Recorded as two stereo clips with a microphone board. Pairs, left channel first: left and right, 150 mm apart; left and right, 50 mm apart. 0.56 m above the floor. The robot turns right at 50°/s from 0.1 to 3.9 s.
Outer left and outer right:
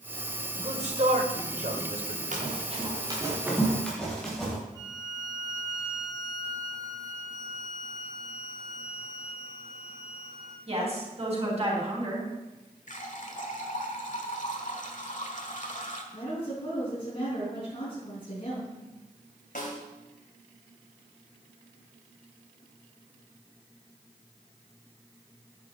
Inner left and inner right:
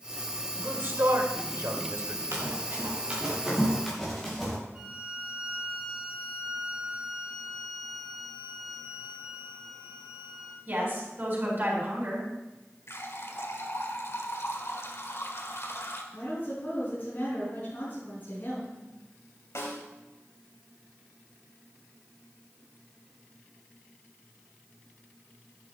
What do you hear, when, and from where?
0.6 s a man speaking: 35° right (ahead or behind), 1.8 m; by 2.2 s 50° right (ahead or behind), 1.8 m
2.3 s running footsteps: 55° right (ahead or behind), 3.5 m; by 4.6 s centre (ahead or behind), 5 m
4.8 s a violin: 25° right (ahead or behind), 2.5 m
10.7 s a woman speaking: 40° right (ahead or behind), 4 m
12.9 s a running tap: 55° left (ahead or behind), 1.3 m
16.1 s a woman speaking: 35° left (ahead or behind), 5 m
19.6 s a snare drum: 65° left (ahead or behind), 3 m